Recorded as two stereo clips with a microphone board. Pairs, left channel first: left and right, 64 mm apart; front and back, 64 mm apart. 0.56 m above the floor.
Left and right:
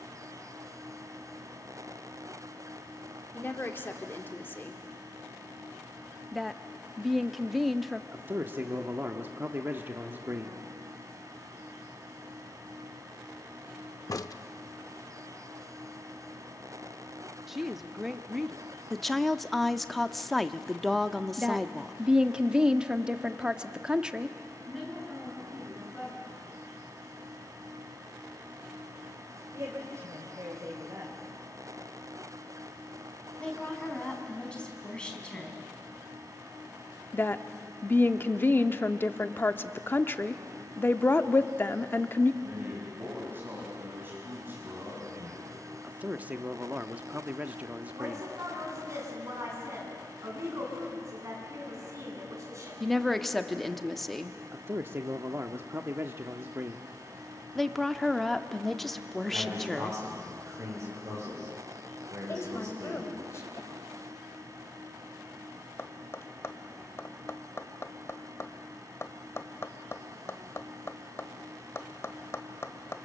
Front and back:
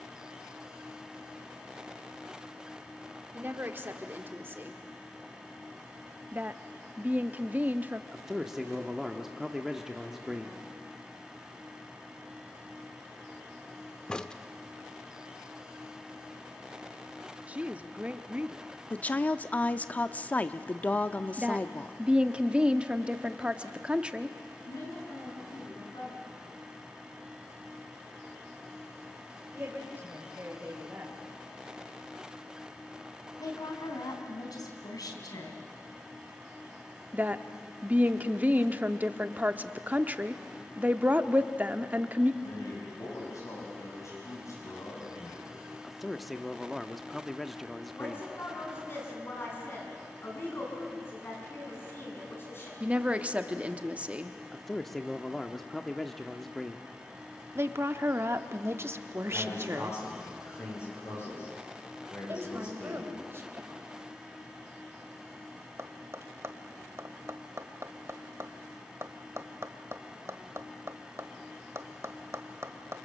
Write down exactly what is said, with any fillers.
He never accepted intimacy. That being convened from... A third signal of alarm was probably registered on his brain. She is a great reader. The child's eyes caught sight of the dog on the that sidewalk. Being convened from different parts of the country. That being convened from different parts of the country, they brought with them and communicated. A third signal of alarm was probably registered on his brain. He never accepted intimacy. A third signal of alarm was probably registered on his brain. They brought her up and they just worshipped her. Cleans and closes. Where does this lead?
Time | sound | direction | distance
3.3 | a woman speaking | 135° left | 1.8 m
6.3 | a woman speaking | 175° right | 0.7 m
8.1 | a man speaking | 100° right | 1.1 m
14.1 | a crack | 75° left | 0.7 m
17.5 | a woman speaking | 165° right | 0.7 m
18.9 | a woman speaking | straight ahead | 0.6 m
21.4 | a woman speaking | 135° right | 0.8 m
24.6 | a woman speaking | 5° left | 8.5 m
29.5 | a woman speaking | 125° right | 2.5 m
33.4 | a woman speaking | 15° left | 3.5 m
37.1 | a woman speaking | 130° left | 0.9 m
42.4 | a man speaking | 35° right | 5 m
45.8 | a man speaking | 90° right | 0.8 m
48.0 | a woman speaking | 50° right | 6.5 m
52.8 | a woman speaking | 175° left | 1.0 m
54.5 | a man speaking | 85° right | 0.8 m
57.5 | a woman speaking | 175° left | 1.0 m
59.3 | a man speaking | 50° right | 9.5 m
62.3 | a woman speaking | 130° left | 3 m
65.8 | tapping | 135° left | 1.2 m